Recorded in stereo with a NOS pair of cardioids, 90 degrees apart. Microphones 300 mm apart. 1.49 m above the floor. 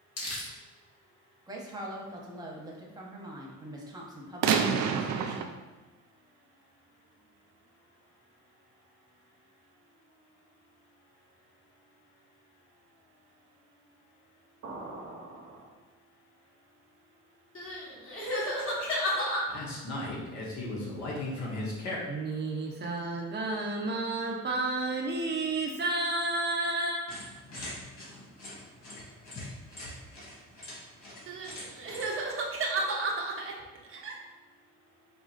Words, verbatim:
Grace Harlow felt a load lifted from her mind when Miss Thompson published her information. Last night, as he was alighting from his carriage.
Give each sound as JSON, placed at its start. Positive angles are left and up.
{"t": 0.2, "sound": "crumpling", "azimuth_deg": 55, "distance_m": 1.3}
{"t": 1.5, "sound": "a woman speaking", "azimuth_deg": -15, "distance_m": 1.1}
{"t": 4.4, "sound": "a gunshot", "azimuth_deg": -70, "distance_m": 0.5}
{"t": 14.6, "sound": "an explosion", "azimuth_deg": -60, "distance_m": 1.1}
{"t": 17.6, "sound": "crying", "azimuth_deg": 45, "distance_m": 1.6}
{"t": 19.5, "sound": "a man speaking", "azimuth_deg": 70, "distance_m": 1.4}
{"t": 22.1, "sound": "singing", "azimuth_deg": -35, "distance_m": 0.7}
{"t": 27.1, "sound": "a squeak", "azimuth_deg": 65, "distance_m": 1.5}
{"t": 31.3, "sound": "crying", "azimuth_deg": -45, "distance_m": 0.8}